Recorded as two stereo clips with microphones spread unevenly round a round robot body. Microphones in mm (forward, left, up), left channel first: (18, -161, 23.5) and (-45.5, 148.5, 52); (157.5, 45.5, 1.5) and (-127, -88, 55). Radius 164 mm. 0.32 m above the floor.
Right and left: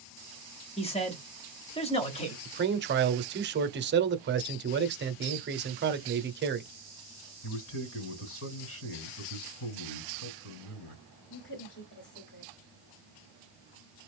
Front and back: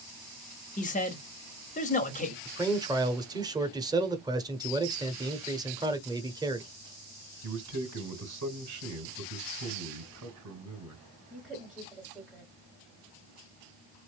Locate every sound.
0.8 s a man speaking: 20° right, 1.5 m
2.5 s a man speaking: 120° left, 0.9 m
7.4 s a man speaking: 120° right, 2.5 m
11.3 s a woman speaking: 55° right, 2.5 m